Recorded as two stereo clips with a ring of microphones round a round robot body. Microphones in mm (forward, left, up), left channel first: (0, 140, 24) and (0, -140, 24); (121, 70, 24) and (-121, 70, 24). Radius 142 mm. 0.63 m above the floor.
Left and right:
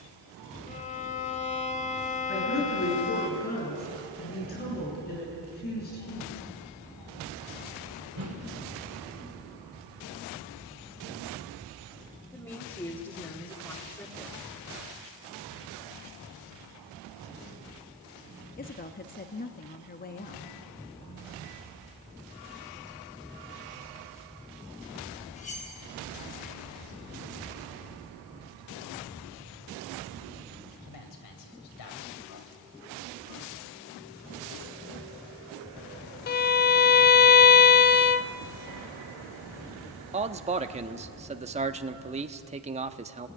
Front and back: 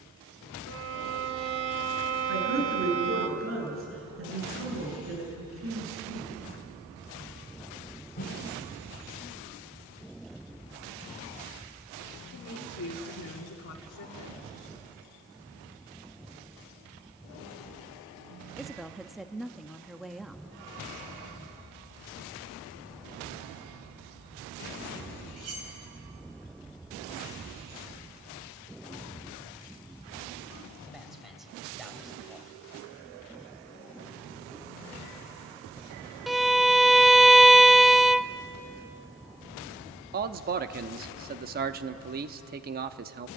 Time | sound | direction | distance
0.7 | a violin | 155° left | 2.5 m
2.3 | a woman speaking | 150° left | 8.5 m
8.1 | a whoosh | 55° right | 2.5 m
12.3 | a woman speaking | 15° left | 1.9 m
18.6 | a woman speaking | 90° left | 1.0 m
25.4 | cutlery clinking | 155° left | 4 m
30.9 | a man speaking | 90° left | 4 m
36.3 | a violin | 90° left | 0.6 m
40.1 | a man speaking | 145° right | 1.0 m